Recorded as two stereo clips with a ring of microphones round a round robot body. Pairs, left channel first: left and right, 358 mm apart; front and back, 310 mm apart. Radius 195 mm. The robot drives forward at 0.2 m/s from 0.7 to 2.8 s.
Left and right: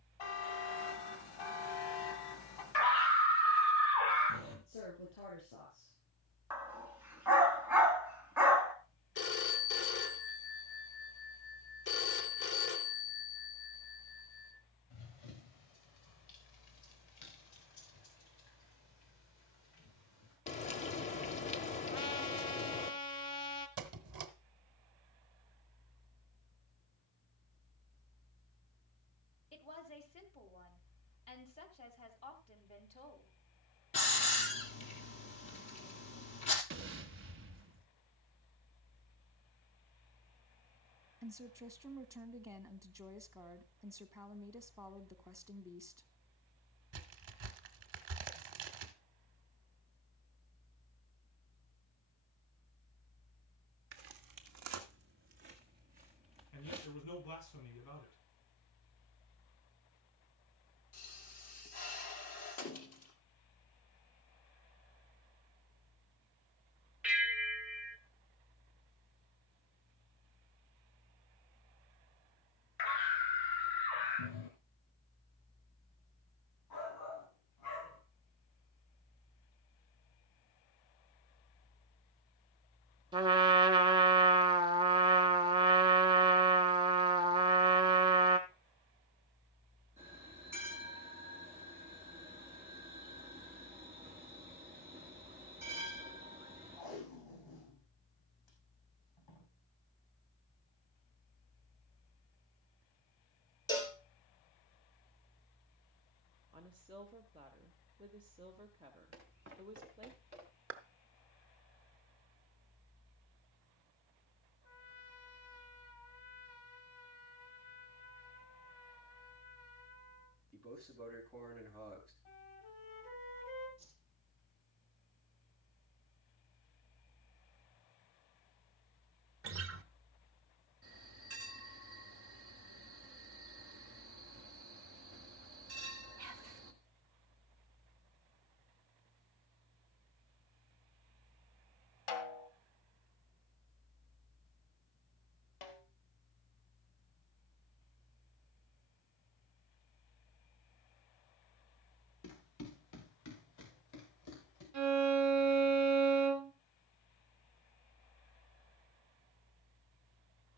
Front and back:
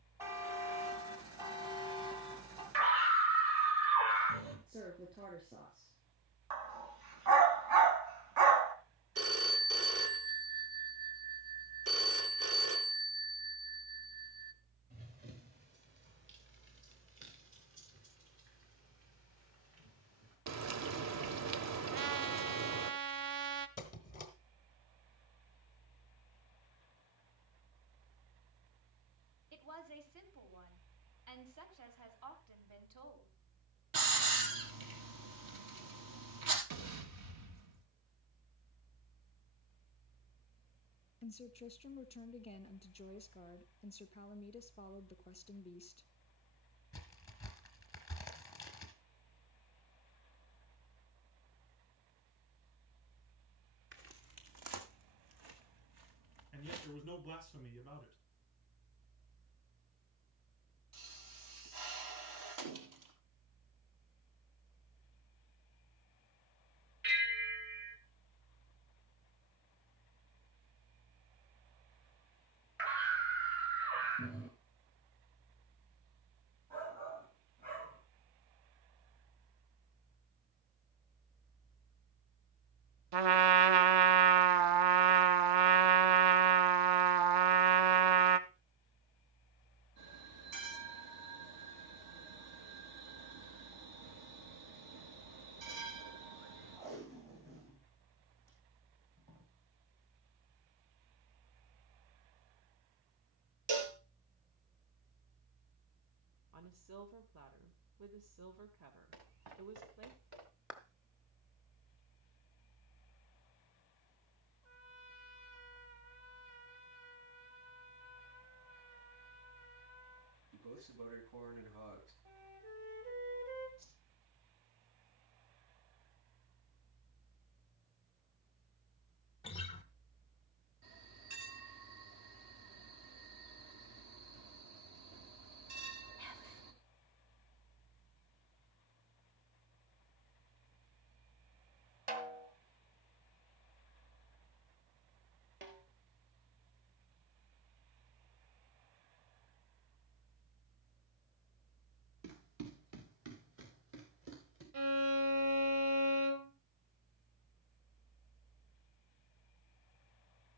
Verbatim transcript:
Served with tartar sauce. It was a simple one, and such as has often been told. And Sir Tristram returned again unto Joyous Gard, and Sir Palomides followed the questing beast. And yet there was no blasphemy about it. On a silver platter with a silver cover it was placed You boast about our corn and hogs.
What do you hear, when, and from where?
0.2 s a buzzer: 100° left, 2.5 m; by 2.6 s 105° left, 2.5 m
2.7 s a scream: 135° left, 9 m
4.7 s a woman speaking: 105° left, 5 m
6.5 s a dog barking: 175° right, 1.7 m
9.2 s a phone ringing: 145° left, 1.5 m
14.9 s running footsteps: 115° left, 2.5 m; by 20.4 s 140° left, 5 m
20.5 s frying: 160° left, 1.2 m
21.9 s a trumpet: 165° left, 0.9 m
23.8 s a squeak: 60° right, 1.1 m
29.5 s a woman speaking: 160° left, 3 m
33.9 s a hiss: 160° left, 2.5 m
36.7 s an explosion: 145° right, 1.2 m
41.2 s a woman speaking: 25° right, 1.1 m
46.9 s a crack: 80° right, 1.1 m
53.9 s footsteps: 115° right, 1.1 m; by 56.9 s 170° right, 1.9 m
56.5 s a man speaking: 115° left, 8.5 m
60.9 s a pop: 160° left, 2.5 m
67.0 s a bell: 175° right, 1.4 m
72.8 s a scream: 95° left, 1.9 m
76.7 s a shout: 120° left, 6.5 m
83.1 s a trumpet: 170° right, 0.6 m
90.0 s a bell: 175° right, 3.5 m
96.8 s tape being pulled: 120° left, 6.5 m
103.7 s a cowbell: 170° left, 3 m
106.5 s a woman speaking: 165° right, 1.4 m
109.1 s footsteps: 145° right, 3.5 m; by 110.5 s 165° right, 4.5 m
110.7 s a clap: 95° right, 1.2 m
114.6 s a trumpet: 155° left, 5.5 m
120.5 s a man speaking: 175° left, 4 m
122.2 s a flute: 120° left, 4 m
123.8 s a whoosh: 165° right, 3 m
129.4 s a guitar: 65° right, 0.8 m
130.8 s a bell: 140° right, 1.6 m
136.2 s whispering: 110° right, 1.6 m
142.1 s a snare drum: 120° left, 2.5 m
145.6 s a snare drum: 125° left, 2.5 m
152.2 s running footsteps: 145° left, 4 m; by 154.6 s 130° left, 6 m
154.7 s a violin: 135° right, 1.8 m